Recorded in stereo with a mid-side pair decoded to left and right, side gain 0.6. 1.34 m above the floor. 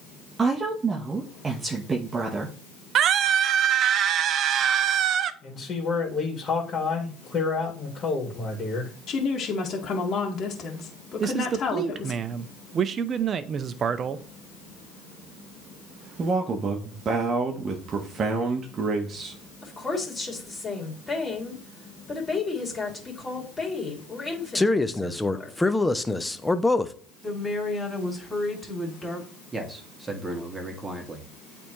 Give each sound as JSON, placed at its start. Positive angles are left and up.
{"t": 0.4, "sound": "a woman speaking", "azimuth_deg": -25, "distance_m": 1.1}
{"t": 3.0, "sound": "a scream", "azimuth_deg": -55, "distance_m": 0.6}
{"t": 5.4, "sound": "a man speaking", "azimuth_deg": 35, "distance_m": 2.5}
{"t": 9.1, "sound": "a woman speaking", "azimuth_deg": 45, "distance_m": 1.9}
{"t": 11.2, "sound": "a man speaking", "azimuth_deg": -40, "distance_m": 0.7}
{"t": 16.2, "sound": "a man speaking", "azimuth_deg": -40, "distance_m": 1.2}
{"t": 19.6, "sound": "a woman speaking", "azimuth_deg": 20, "distance_m": 3.0}
{"t": 24.6, "sound": "a man speaking", "azimuth_deg": 5, "distance_m": 0.7}
{"t": 27.2, "sound": "a woman speaking", "azimuth_deg": 15, "distance_m": 3.0}
{"t": 29.5, "sound": "a man speaking", "azimuth_deg": -20, "distance_m": 2.0}